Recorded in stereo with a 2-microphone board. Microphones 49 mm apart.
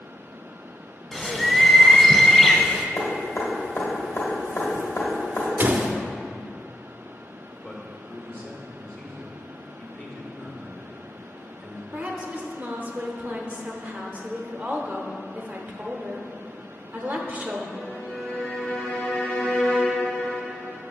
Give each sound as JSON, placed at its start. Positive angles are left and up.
{"t": 1.1, "sound": "a bird", "side_deg": 5, "distance_m": 0.7}
{"t": 3.0, "sound": "dripping", "side_deg": 65, "distance_m": 1.9}
{"t": 5.6, "sound": "a door slam", "side_deg": -40, "distance_m": 0.6}
{"t": 7.6, "sound": "a man speaking", "side_deg": 25, "distance_m": 1.3}
{"t": 11.9, "sound": "a woman speaking", "side_deg": -30, "distance_m": 0.8}
{"t": 17.7, "sound": "a violin", "side_deg": 20, "distance_m": 1.4}